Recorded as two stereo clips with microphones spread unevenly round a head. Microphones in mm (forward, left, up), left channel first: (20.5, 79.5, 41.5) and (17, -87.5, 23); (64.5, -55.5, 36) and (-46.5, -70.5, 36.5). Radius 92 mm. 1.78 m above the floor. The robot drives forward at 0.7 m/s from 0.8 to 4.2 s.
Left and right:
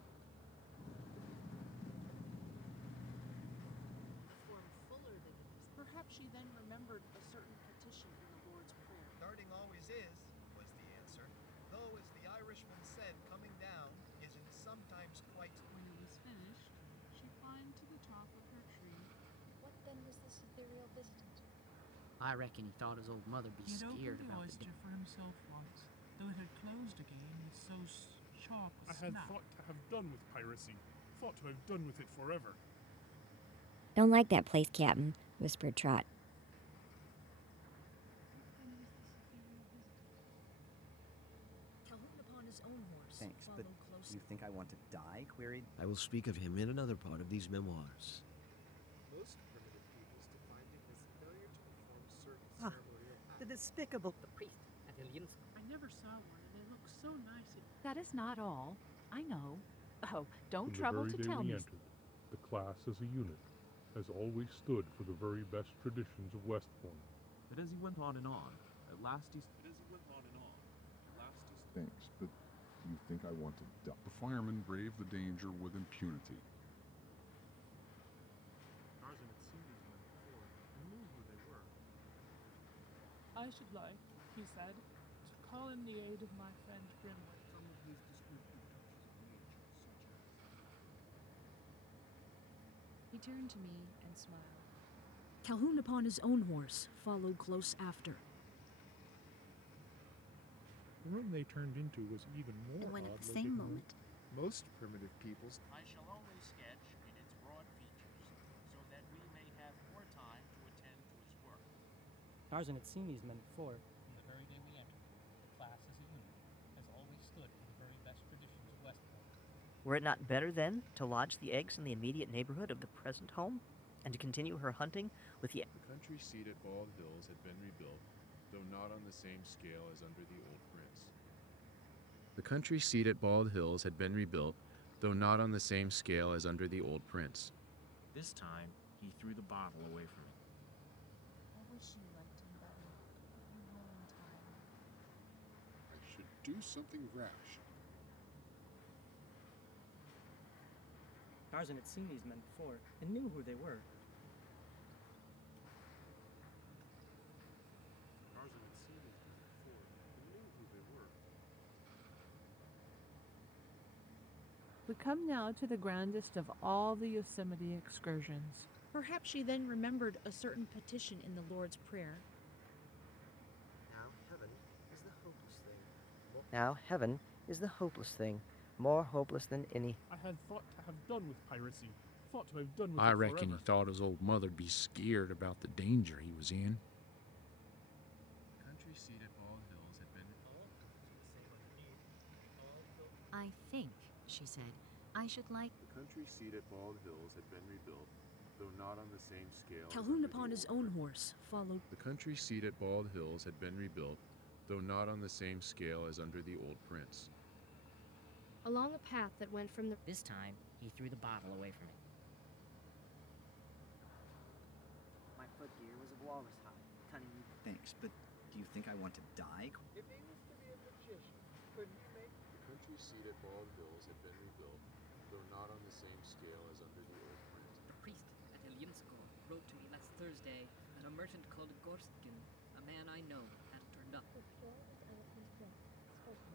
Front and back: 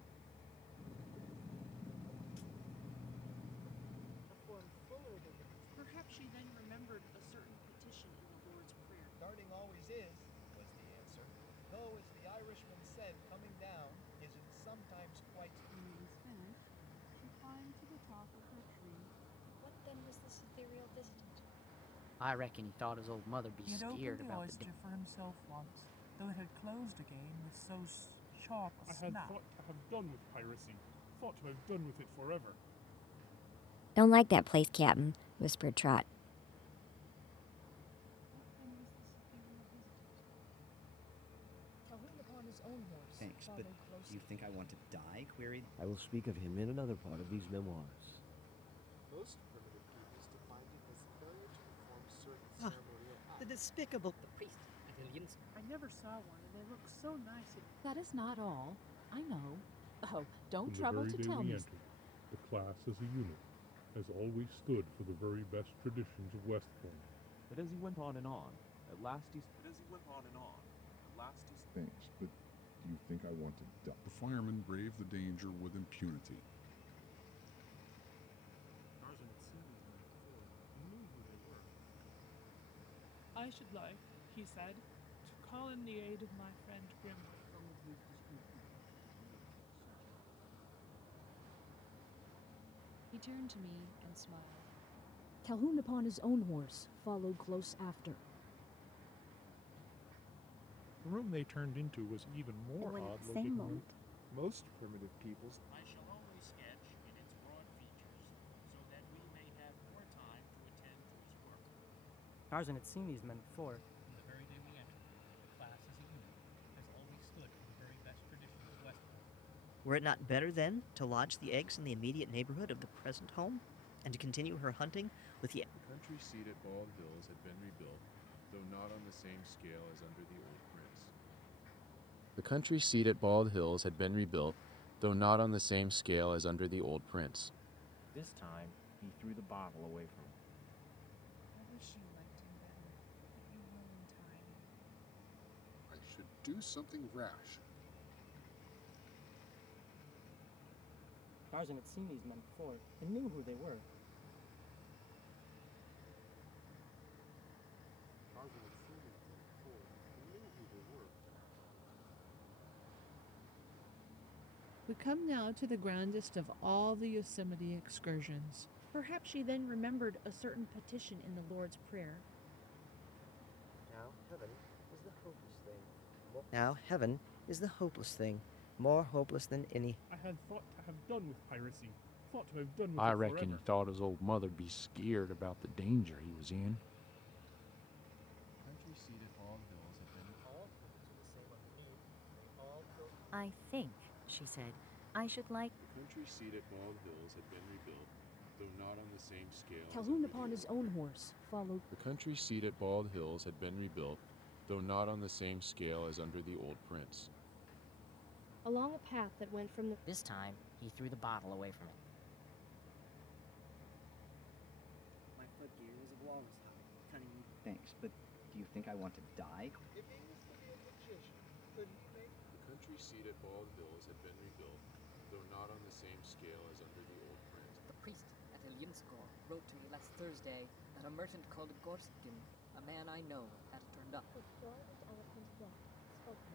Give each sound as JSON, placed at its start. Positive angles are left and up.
{"t": 4.3, "sound": "a woman speaking", "azimuth_deg": 85}
{"t": 5.8, "sound": "a woman speaking", "azimuth_deg": 25}
{"t": 9.2, "sound": "a man speaking", "azimuth_deg": 65}
{"t": 15.7, "sound": "a woman speaking", "azimuth_deg": 110}
{"t": 19.6, "sound": "a woman speaking", "azimuth_deg": -25}
{"t": 22.2, "sound": "a man speaking", "azimuth_deg": -95}
{"t": 23.7, "sound": "a woman speaking", "azimuth_deg": -105}
{"t": 28.9, "sound": "a man speaking", "azimuth_deg": 135}
{"t": 34.0, "sound": "a woman speaking", "azimuth_deg": -35}
{"t": 38.3, "sound": "a woman speaking", "azimuth_deg": -145}
{"t": 41.9, "sound": "a woman speaking", "azimuth_deg": 80}
{"t": 43.2, "sound": "a man speaking", "azimuth_deg": -170}
{"t": 45.8, "sound": "a man speaking", "azimuth_deg": 110}
{"t": 49.1, "sound": "a man speaking", "azimuth_deg": -130}
{"t": 52.6, "sound": "a man speaking", "azimuth_deg": -10}
{"t": 54.2, "sound": "a man speaking", "azimuth_deg": -175}
{"t": 55.5, "sound": "a woman speaking", "azimuth_deg": -105}
{"t": 57.8, "sound": "a woman speaking", "azimuth_deg": 155}
{"t": 60.7, "sound": "a man speaking", "azimuth_deg": 180}
{"t": 67.5, "sound": "a man speaking", "azimuth_deg": 95}
{"t": 69.6, "sound": "a man speaking", "azimuth_deg": -55}
{"t": 71.7, "sound": "a man speaking", "azimuth_deg": 155}
{"t": 74.0, "sound": "a man speaking", "azimuth_deg": 5}
{"t": 79.0, "sound": "a man speaking", "azimuth_deg": -5}
{"t": 83.3, "sound": "a woman speaking", "azimuth_deg": -25}
{"t": 87.5, "sound": "a man speaking", "azimuth_deg": 125}
{"t": 93.1, "sound": "a woman speaking", "azimuth_deg": -145}
{"t": 95.4, "sound": "a woman speaking", "azimuth_deg": 80}
{"t": 101.0, "sound": "a man speaking", "azimuth_deg": -85}
{"t": 102.8, "sound": "a woman speaking", "azimuth_deg": 110}
{"t": 104.3, "sound": "a man speaking", "azimuth_deg": 135}
{"t": 105.7, "sound": "a man speaking", "azimuth_deg": 5}
{"t": 112.5, "sound": "a man speaking", "azimuth_deg": -50}
{"t": 114.1, "sound": "a man speaking", "azimuth_deg": 25}
{"t": 119.8, "sound": "a man speaking", "azimuth_deg": 10}
{"t": 125.7, "sound": "a man speaking", "azimuth_deg": 45}
{"t": 132.4, "sound": "a man speaking", "azimuth_deg": -120}
{"t": 138.1, "sound": "a man speaking", "azimuth_deg": 90}
{"t": 141.5, "sound": "a woman speaking", "azimuth_deg": 20}
{"t": 145.9, "sound": "a man speaking", "azimuth_deg": -45}
{"t": 151.5, "sound": "a man speaking", "azimuth_deg": 130}
{"t": 158.3, "sound": "a man speaking", "azimuth_deg": 110}
{"t": 164.9, "sound": "a woman speaking", "azimuth_deg": -175}
{"t": 168.9, "sound": "a woman speaking", "azimuth_deg": 140}
{"t": 173.9, "sound": "a man speaking", "azimuth_deg": 95}
{"t": 176.5, "sound": "a man speaking", "azimuth_deg": 10}
{"t": 180.1, "sound": "a man speaking", "azimuth_deg": 145}
{"t": 183.0, "sound": "a man speaking", "azimuth_deg": 95}
{"t": 188.5, "sound": "a man speaking", "azimuth_deg": 75}
{"t": 190.4, "sound": "a man speaking", "azimuth_deg": -120}
{"t": 193.3, "sound": "a woman speaking", "azimuth_deg": -100}
{"t": 195.8, "sound": "a man speaking", "azimuth_deg": -170}
{"t": 199.9, "sound": "a woman speaking", "azimuth_deg": 80}
{"t": 201.9, "sound": "a man speaking", "azimuth_deg": -130}
{"t": 208.7, "sound": "a woman speaking", "azimuth_deg": 130}
{"t": 210.1, "sound": "a man speaking", "azimuth_deg": -50}
{"t": 215.4, "sound": "a man speaking", "azimuth_deg": 180}
{"t": 217.6, "sound": "a man speaking", "azimuth_deg": 105}
{"t": 219.9, "sound": "a woman speaking", "azimuth_deg": -10}
{"t": 222.5, "sound": "a man speaking", "azimuth_deg": -25}
{"t": 227.9, "sound": "a man speaking", "azimuth_deg": -115}
{"t": 234.3, "sound": "a woman speaking", "azimuth_deg": -45}